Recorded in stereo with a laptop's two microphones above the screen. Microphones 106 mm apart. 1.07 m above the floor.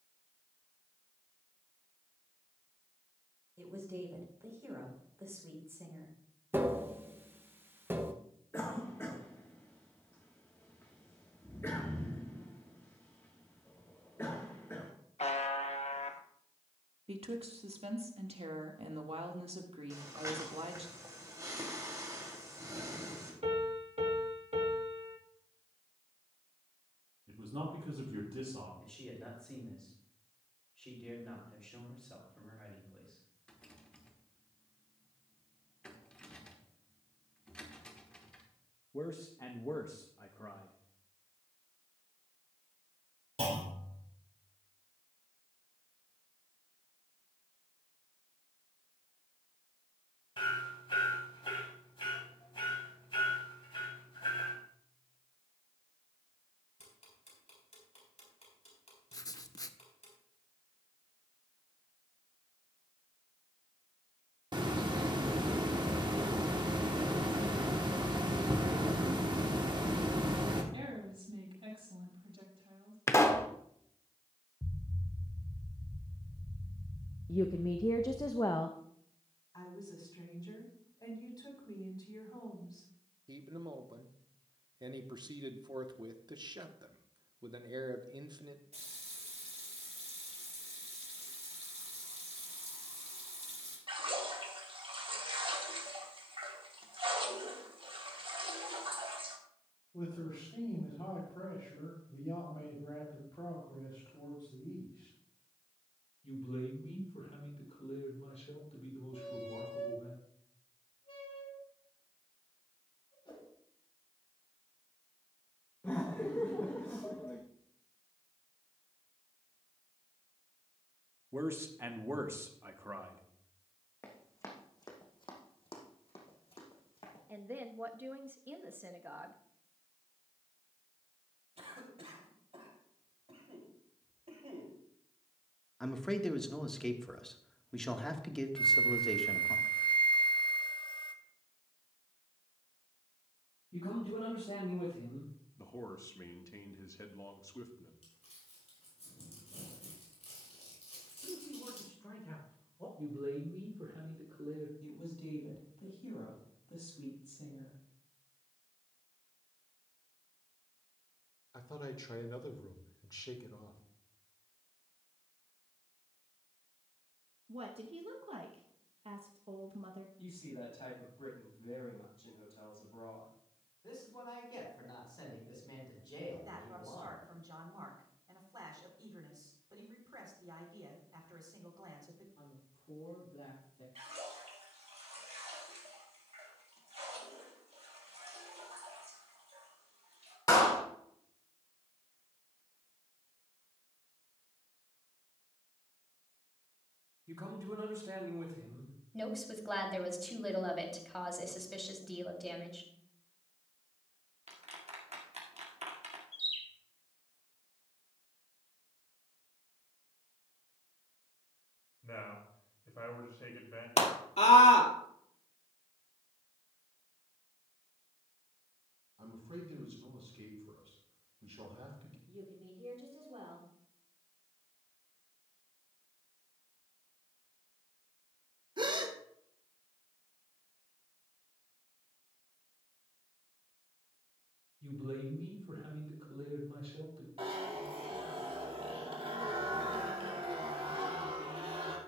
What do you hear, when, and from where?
3.6 s a woman speaking: 25° right (ahead or behind), 4 m
6.5 s tapping: 20° right (ahead or behind), 0.6 m
8.5 s a cough: 25° left (ahead or behind), 1.3 m
15.2 s a buzzer: 80° left, 0.9 m
17.1 s a woman speaking: 65° right (ahead or behind), 1.7 m
19.9 s breathing: 30° right (ahead or behind), 2.5 m
23.4 s a piano: 70° right (ahead or behind), 2 m
27.3 s a man speaking: 60° right (ahead or behind), 1.9 m
28.8 s a man speaking: 5° left (ahead or behind), 2.5 m
33.5 s a rattle: 10° left (ahead or behind), 1.2 m
38.9 s a man speaking: 25° left (ahead or behind), 0.9 m
43.4 s a clunk: 70° right (ahead or behind), 3.5 m
50.4 s hammering: 50° left (ahead or behind), 2.0 m
56.8 s ticking: 80° left, 3.5 m
59.1 s writing: 35° left (ahead or behind), 0.6 m
64.5 s a hiss: 40° right (ahead or behind), 1.1 m
70.7 s a woman speaking: 60° right (ahead or behind), 5 m
73.1 s a pop: 25° left (ahead or behind), 0.8 m
74.6 s an explosion: 10° left (ahead or behind), 0.6 m
77.3 s a woman speaking: 30° left (ahead or behind), 0.7 m
79.5 s a woman speaking: 35° left (ahead or behind), 4 m
83.3 s a man speaking: 40° right (ahead or behind), 0.9 m
88.7 s a running tap: 90° right, 4 m
93.9 s a splash: 50° right (ahead or behind), 1.1 m
99.9 s a man speaking: 40° left (ahead or behind), 3 m
106.2 s a man speaking: 80° left, 4.5 m
109.1 s a squeak: 65° left (ahead or behind), 3.5 m
113.2 s a whoosh: 45° left (ahead or behind), 1.9 m
115.8 s laughter: 20° left (ahead or behind), 1.0 m
121.3 s a man speaking: 25° right (ahead or behind), 0.9 m
124.0 s running footsteps: 25° left (ahead or behind), 3 m; by 127.2 s 55° left (ahead or behind), 3 m
127.3 s a woman speaking: 20° right (ahead or behind), 1.1 m
131.6 s a cough: 65° right (ahead or behind), 3 m
135.8 s a man speaking: 5° left (ahead or behind), 1.4 m
138.6 s a flute: 50° left (ahead or behind), 0.6 m
143.7 s a man speaking: 85° left, 5 m
145.6 s a man speaking: 30° left (ahead or behind), 1.4 m
148.0 s crumpling: 70° left (ahead or behind), 6 m
151.2 s a man speaking: 30° left (ahead or behind), 3.5 m
153.0 s a man speaking: 40° right (ahead or behind), 3 m
154.8 s a woman speaking: 85° left, 5.5 m
161.5 s a man speaking: 35° left (ahead or behind), 1.5 m
167.5 s a woman speaking: 65° right (ahead or behind), 0.8 m
170.2 s a man speaking: 65° left (ahead or behind), 6 m
173.8 s a man speaking: 45° left (ahead or behind), 3.5 m
176.4 s a man speaking: 35° right (ahead or behind), 3.5 m
182.4 s a woman speaking: 70° left (ahead or behind), 7 m
183.9 s a splash: 70° right (ahead or behind), 1.7 m
190.5 s a clap: 35° left (ahead or behind), 2.5 m
197.3 s a man speaking: 30° right (ahead or behind), 3 m
199.1 s a woman speaking: centre (ahead or behind), 3 m
204.5 s a clap: 80° right, 2 m
206.3 s a bird: 70° left (ahead or behind), 1.9 m
212.0 s a man speaking: 30° left (ahead or behind), 2.5 m
214.0 s a scream: 75° left (ahead or behind), 2 m
219.2 s a man speaking: 70° right (ahead or behind), 4 m
222.3 s a woman speaking: 75° right (ahead or behind), 3.5 m
228.8 s a gasp: 45° right (ahead or behind), 0.8 m
234.8 s a man speaking: 65° right (ahead or behind), 3.5 m
237.4 s a zipper: 55° right (ahead or behind), 2 m